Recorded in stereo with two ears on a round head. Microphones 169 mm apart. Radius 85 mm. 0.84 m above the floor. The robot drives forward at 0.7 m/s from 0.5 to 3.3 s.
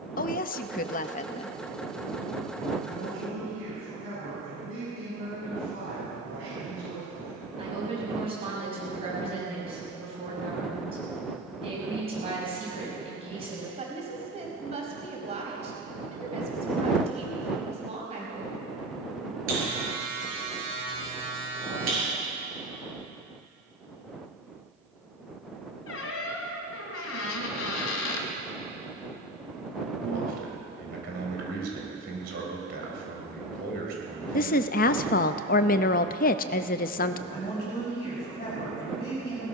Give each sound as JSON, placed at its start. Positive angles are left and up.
{"t": 0.2, "sound": "a woman speaking", "side_deg": 45, "distance_m": 0.6}
{"t": 2.8, "sound": "a man speaking", "side_deg": -65, "distance_m": 7.5}
{"t": 7.6, "sound": "a woman speaking", "side_deg": -30, "distance_m": 6.5}
{"t": 13.8, "sound": "a woman speaking", "side_deg": -35, "distance_m": 4.0}
{"t": 19.5, "sound": "a buzzer", "side_deg": -80, "distance_m": 6.0}
{"t": 25.9, "sound": "a squeak", "side_deg": 80, "distance_m": 2.0}
{"t": 30.0, "sound": "a man speaking", "side_deg": -55, "distance_m": 3.5}
{"t": 34.3, "sound": "a woman speaking", "side_deg": 45, "distance_m": 0.6}
{"t": 37.3, "sound": "a man speaking", "side_deg": 30, "distance_m": 6.0}